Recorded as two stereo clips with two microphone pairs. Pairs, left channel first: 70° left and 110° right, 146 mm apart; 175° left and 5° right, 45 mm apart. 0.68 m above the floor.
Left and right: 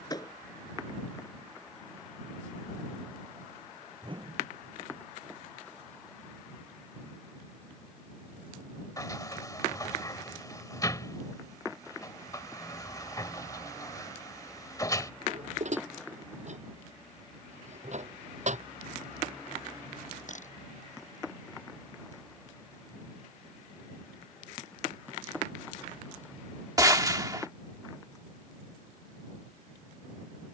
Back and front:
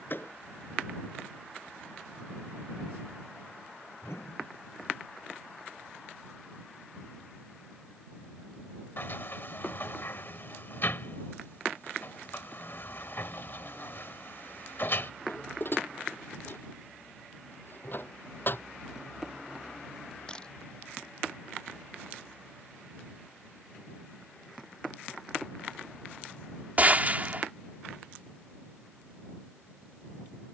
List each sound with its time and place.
0.1 s a thud: 135° left
4.0 s a whoosh: 160° right
9.0 s a sliding door: 140° left
15.3 s dishes clattering: 145° right
20.3 s a camera shutter: 105° left
26.8 s a gunshot: 45° right